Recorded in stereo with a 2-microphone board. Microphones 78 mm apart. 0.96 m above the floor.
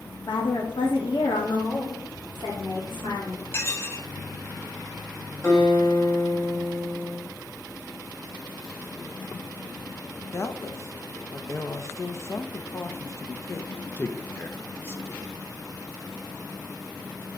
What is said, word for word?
Rather a pleasant year on the whole, said Meg, smiling. Doubtless, but there are still some precautions to be taken.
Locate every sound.
0.3 s a woman speaking: 70° left (ahead or behind), 2.5 m; by 3.4 s 60° left (ahead or behind), 3.5 m
3.5 s dishes clattering: 35° left (ahead or behind), 1.2 m
5.4 s a guitar: 30° left (ahead or behind), 6 m
10.3 s a woman speaking: 40° left (ahead or behind), 0.7 m
14.0 s a man speaking: 30° left (ahead or behind), 1.3 m